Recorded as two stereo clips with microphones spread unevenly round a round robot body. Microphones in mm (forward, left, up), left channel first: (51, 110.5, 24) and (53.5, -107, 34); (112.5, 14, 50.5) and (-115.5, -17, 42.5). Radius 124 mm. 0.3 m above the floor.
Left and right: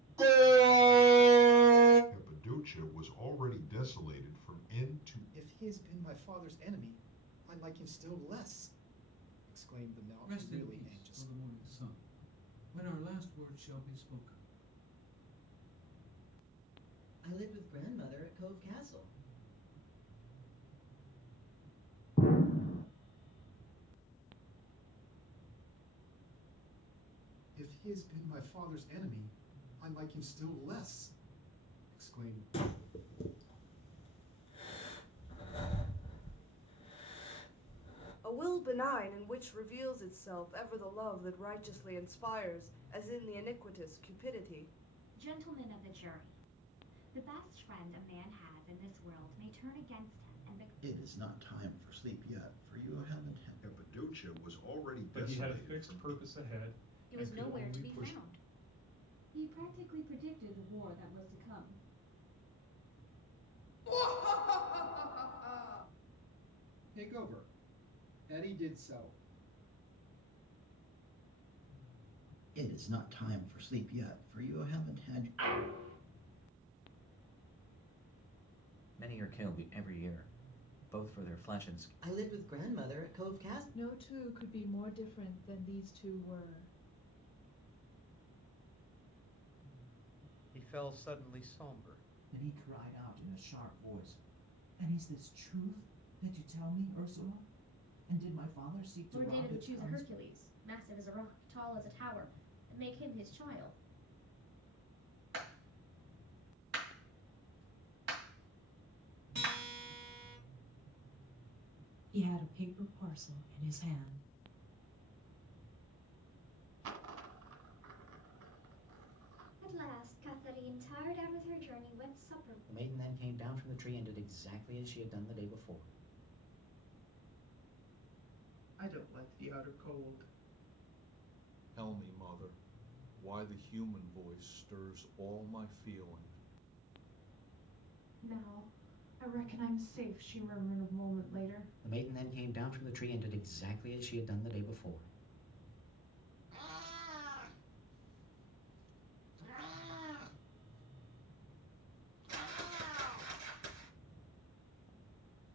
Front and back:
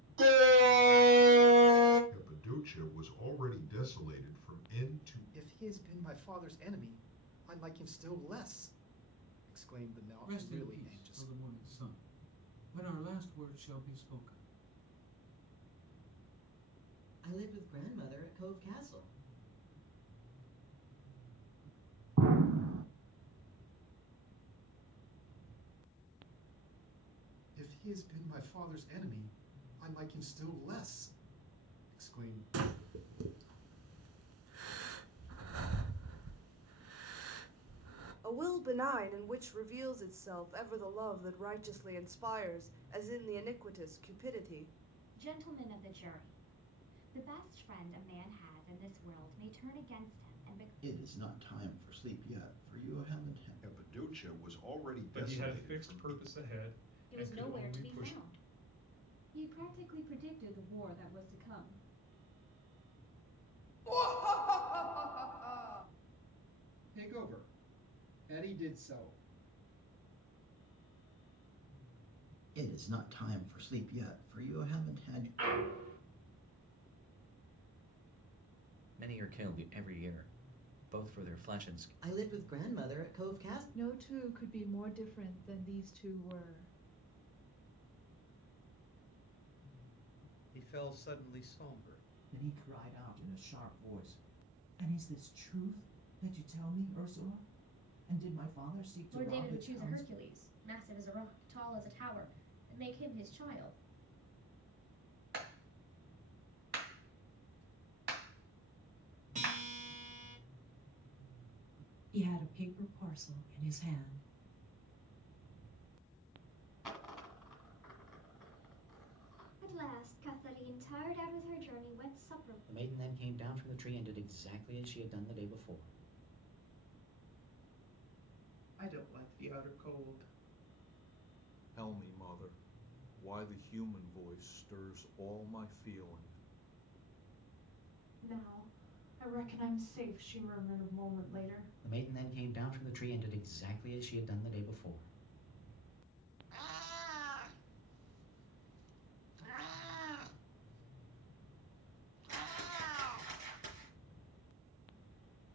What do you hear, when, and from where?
0.2 s a shout: 170° right, 1.9 m; by 2.0 s 110° right, 1.3 m
2.1 s a man speaking: 25° left, 1.9 m
5.3 s a man speaking: 95° right, 1.2 m
10.2 s a man speaking: 150° right, 3 m
17.2 s a man speaking: 145° right, 3.5 m
22.2 s an explosion: 150° left, 0.6 m
27.6 s a man speaking: 155° right, 2.5 m
32.5 s breathing: 160° left, 0.8 m
38.2 s a woman speaking: 140° left, 0.9 m
45.2 s a woman speaking: 135° right, 2.5 m
50.8 s a man speaking: 105° right, 4 m
53.6 s a man speaking: 95° left, 2.0 m
55.1 s a man speaking: 160° right, 1.8 m
57.1 s a woman speaking: 65° left, 1.7 m
59.3 s a woman speaking: 135° right, 2.5 m
63.9 s laughter: 85° left, 1.5 m
67.0 s a woman speaking: 140° right, 5 m
72.5 s a man speaking: 140° right, 4 m
75.4 s a clunk: 120° right, 4.5 m
79.0 s a man speaking: 160° left, 1.2 m
82.0 s a man speaking: 140° right, 1.4 m
83.7 s a woman speaking: 90° left, 1.4 m
90.5 s a man speaking: 15° left, 1.1 m
92.3 s a man speaking: 105° right, 4 m
99.1 s a woman speaking: 130° right, 3 m
105.3 s a clap: 130° right, 2.5 m
109.3 s a guitar: 125° right, 2.5 m
112.1 s a woman speaking: 125° right, 3.5 m
116.8 s a dropped coin: 85° right, 1.7 m
119.6 s a woman speaking: 140° right, 4.5 m
122.7 s a man speaking: 155° right, 1.5 m
128.8 s a woman speaking: 115° right, 3.5 m
131.8 s a man speaking: 50° right, 0.9 m
138.2 s a woman speaking: 115° right, 3 m
141.8 s a man speaking: 50° left, 1.7 m
146.5 s a cat meowing: 160° right, 0.9 m
152.3 s a whoosh: 115° right, 4 m